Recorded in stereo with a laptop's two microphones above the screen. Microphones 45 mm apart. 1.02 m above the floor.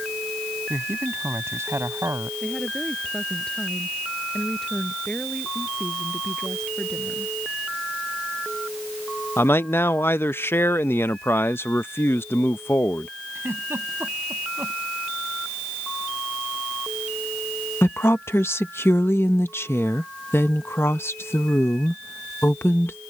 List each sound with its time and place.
0.7 s a man speaking: 75° right (ahead or behind); by 2.3 s 85° right
2.4 s a woman speaking: 15° left (ahead or behind)
9.4 s a man speaking: 55° left (ahead or behind)
13.3 s a giggle: 65° right (ahead or behind)
17.8 s a woman speaking: 65° left (ahead or behind)